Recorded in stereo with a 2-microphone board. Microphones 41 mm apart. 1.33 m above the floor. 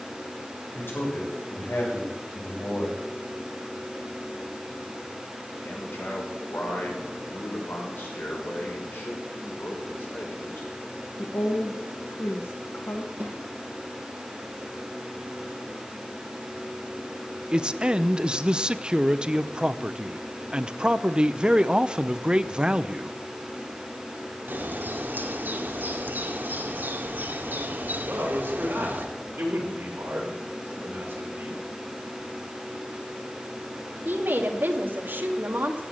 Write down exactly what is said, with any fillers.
He took it and handed it to the boy. And the child cried, moved upon the stairway, and shook and broke his legs. The old priest caught him. Its end is the security of property, and property very often of great value. Well, it's for that. It wouldn't be hard. He made a business of shooting them on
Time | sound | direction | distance
0.7 | a man speaking | 75° left (ahead or behind) | 7 m
5.6 | a man speaking | 65° left (ahead or behind) | 6 m
11.2 | a woman speaking | 80° left | 1.3 m
13.2 | a drawer | 40° right (ahead or behind) | 9.5 m
17.5 | a man speaking | 25° right (ahead or behind) | 0.6 m
24.5 | a bird | 55° right (ahead or behind) | 1.8 m
28.1 | a man speaking | 60° right (ahead or behind) | 6.5 m
34.0 | a woman speaking | 60° right (ahead or behind) | 2 m